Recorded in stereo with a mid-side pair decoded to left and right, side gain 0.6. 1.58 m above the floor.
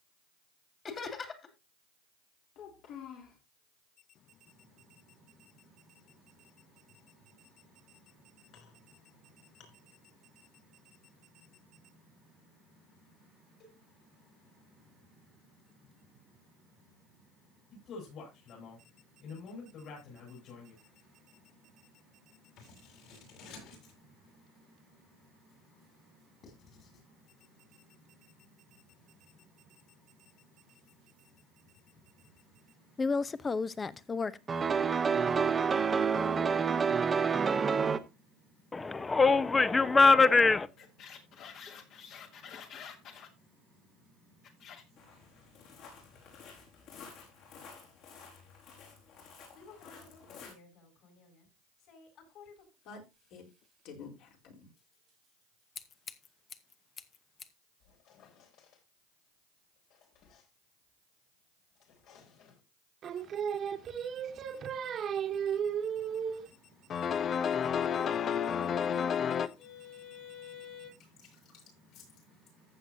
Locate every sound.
0.8 s laughter: 35° left, 3 m
2.5 s a child speaking: 65° left, 3 m
8.5 s a clink: 55° left, 7.5 m
13.6 s a cowbell: 65° left, 8 m
17.7 s a man speaking: 60° left, 6 m
22.6 s scissors: 65° left, 8 m
26.4 s writing: 50° left, 5 m
33.0 s a woman speaking: 25° left, 0.7 m
34.5 s a piano: 30° right, 1.0 m
38.7 s a shout: 20° left, 0.9 m
40.8 s a squeak: 60° left, 2.5 m
45.0 s footsteps: 70° left, 5 m
49.5 s a woman speaking: 70° left, 8 m
52.9 s a woman speaking: 70° left, 4.5 m
55.8 s scissors: 40° left, 1.0 m
57.8 s a squeak: 70° left, 3.5 m
63.0 s singing: 45° right, 1.5 m
66.9 s a piano: 45° left, 0.8 m
69.6 s a violin: 55° left, 8 m
71.0 s dripping: 65° left, 8 m